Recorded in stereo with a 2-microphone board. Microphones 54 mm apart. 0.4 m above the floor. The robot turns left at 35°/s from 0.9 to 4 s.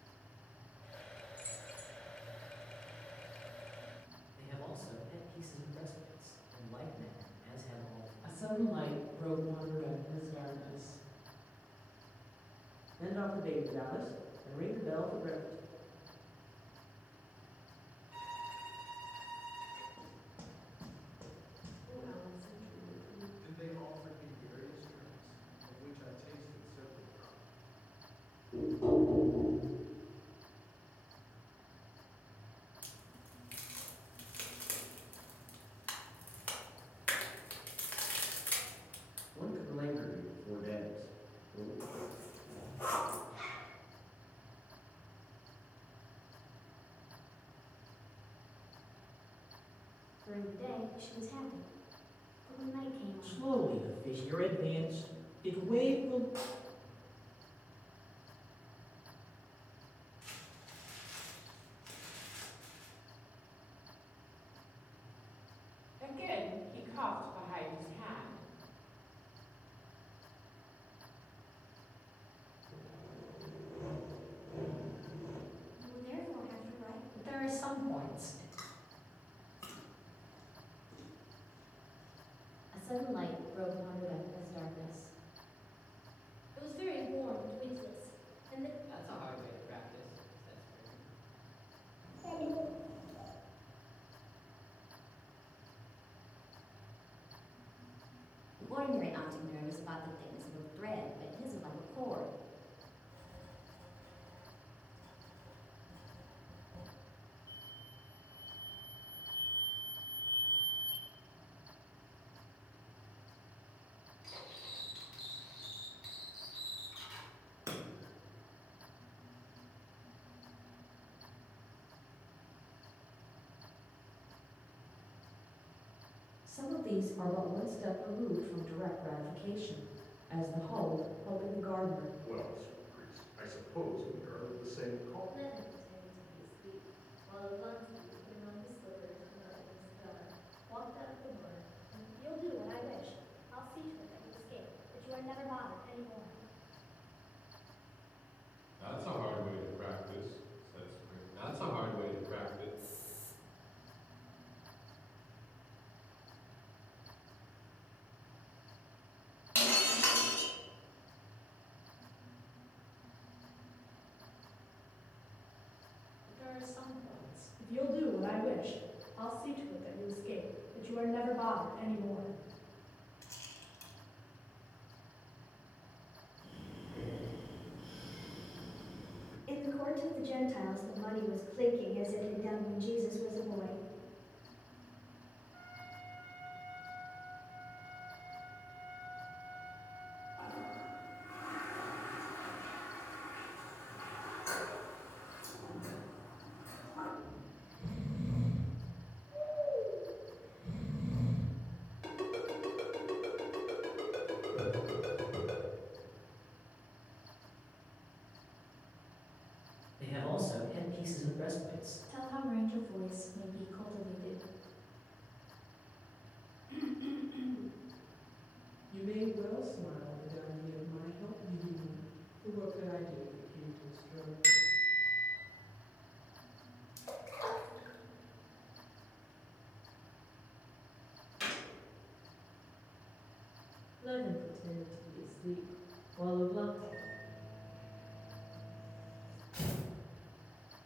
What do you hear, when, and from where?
1.4 s keys jangling: 30° right (ahead or behind), 0.9 m; by 1.9 s 35° right (ahead or behind), 0.9 m
4.4 s a man speaking: 25° left (ahead or behind), 0.9 m
8.2 s a woman speaking: 40° left (ahead or behind), 1.7 m
13.0 s a woman speaking: 15° right (ahead or behind), 0.8 m
18.1 s a violin: 25° right (ahead or behind), 1.0 m
20.0 s knocking: 40° right (ahead or behind), 0.7 m
21.9 s a woman speaking: 30° left (ahead or behind), 1.2 m
23.4 s a man speaking: 25° left (ahead or behind), 1.0 m
28.5 s knocking: 45° left (ahead or behind), 1.4 m
32.8 s a crack: 30° left (ahead or behind), 0.8 m
39.4 s a man speaking: centre (ahead or behind), 1.1 m
41.8 s a zipper: 40° left (ahead or behind), 1.2 m
43.3 s a zipper: centre (ahead or behind), 0.9 m
50.3 s a woman speaking: 25° left (ahead or behind), 0.9 m
53.2 s a man speaking: 20° left (ahead or behind), 1.7 m
56.4 s a snare drum: 75° right (ahead or behind), 1.0 m
60.2 s crumpling: 10° left (ahead or behind), 1.0 m
66.0 s a woman speaking: 40° right (ahead or behind), 1.2 m
72.7 s sawing: 60° left (ahead or behind), 0.8 m
75.8 s a woman speaking: centre (ahead or behind), 0.8 m
77.2 s a woman speaking: 5° left (ahead or behind), 1.9 m
78.5 s chewing: 75° left (ahead or behind), 0.7 m
82.7 s a woman speaking: 10° left (ahead or behind), 1.3 m
86.6 s a woman speaking: 25° left (ahead or behind), 0.9 m
88.9 s a man speaking: 30° left (ahead or behind), 1.0 m
92.0 s a child speaking: 10° left (ahead or behind), 1.7 m
98.6 s a woman speaking: centre (ahead or behind), 0.8 m
103.1 s writing: 55° right (ahead or behind), 1.1 m
107.5 s an explosion: 55° left (ahead or behind), 0.8 m
114.2 s cutlery clinking: 5° right (ahead or behind), 1.0 m
117.7 s breaking glass: 75° right (ahead or behind), 0.8 m
126.5 s a woman speaking: 20° right (ahead or behind), 0.8 m
132.2 s a man speaking: 15° left (ahead or behind), 1.1 m
135.3 s a woman speaking: 30° left (ahead or behind), 1.9 m
142.1 s a woman speaking: 20° right (ahead or behind), 1.1 m
148.8 s a man speaking: 35° right (ahead or behind), 1.1 m
151.3 s a man speaking: 25° right (ahead or behind), 1.0 m
152.8 s a hiss: 30° left (ahead or behind), 0.8 m
159.6 s breaking glass: 40° left (ahead or behind), 0.9 m
166.3 s a woman speaking: 20° right (ahead or behind), 1.0 m
167.6 s a woman speaking: 25° left (ahead or behind), 1.7 m
173.2 s a rattle: 60° left (ahead or behind), 0.5 m
176.4 s breathing: centre (ahead or behind), 0.5 m
179.5 s a woman speaking: 20° left (ahead or behind), 1.4 m
185.5 s a trumpet: 40° left (ahead or behind), 1.7 m
190.4 s a toilet flushing: 55° left (ahead or behind), 0.7 m
197.2 s snoring: centre (ahead or behind), 1.3 m
202.0 s a ringtone: 5° left (ahead or behind), 1.4 m
204.5 s laughter: 30° left (ahead or behind), 1.0 m
210.0 s a man speaking: 20° left (ahead or behind), 1.3 m
212.1 s a woman speaking: 35° right (ahead or behind), 1.5 m
216.7 s throat clearing: 75° right (ahead or behind), 0.9 m
218.9 s a woman speaking: centre (ahead or behind), 0.9 m
224.4 s a bell: 25° left (ahead or behind), 0.8 m
227.0 s a splash: 80° left, 0.7 m
231.4 s a gunshot: centre (ahead or behind), 1.4 m
234.0 s a woman speaking: 15° right (ahead or behind), 1.1 m
236.8 s a microwave: 10° left (ahead or behind), 1.6 m
239.5 s tearing paper: 15° left (ahead or behind), 1.4 m